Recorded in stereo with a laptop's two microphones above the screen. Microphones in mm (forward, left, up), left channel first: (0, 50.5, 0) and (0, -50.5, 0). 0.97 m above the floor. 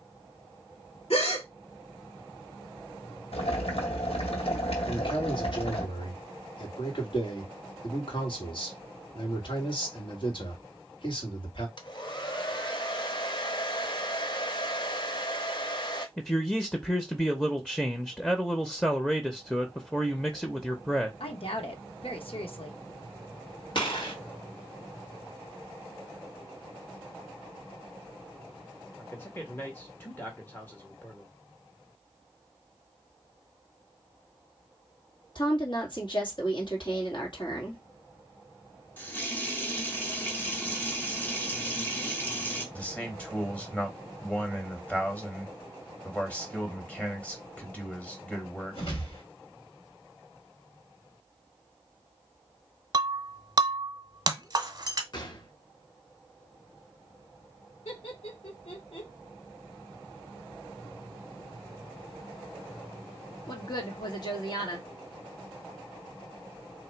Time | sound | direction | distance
1.1 | a gasp | 70° left (ahead or behind) | 1.7 m
3.3 | boiling | 70° left (ahead or behind) | 2 m
4.9 | a man speaking | 50° left (ahead or behind) | 2.5 m
11.8 | a hair dryer | 50° left (ahead or behind) | 0.9 m
16.2 | a man speaking | 10° left (ahead or behind) | 0.6 m
21.2 | a woman speaking | 65° left (ahead or behind) | 1.0 m
23.8 | a gunshot | 50° left (ahead or behind) | 2.5 m
29.0 | a man speaking | 20° left (ahead or behind) | 1.4 m
35.4 | a woman speaking | 50° left (ahead or behind) | 2.5 m
39.0 | a running tap | 15° left (ahead or behind) | 1.7 m
42.8 | a man speaking | 15° left (ahead or behind) | 2 m
48.7 | a whoosh | 60° left (ahead or behind) | 2.5 m
52.9 | breaking glass | 40° right (ahead or behind) | 0.9 m
55.1 | a gunshot | 45° left (ahead or behind) | 0.9 m
57.9 | laughter | 75° left (ahead or behind) | 2 m
63.5 | a woman speaking | 45° left (ahead or behind) | 2 m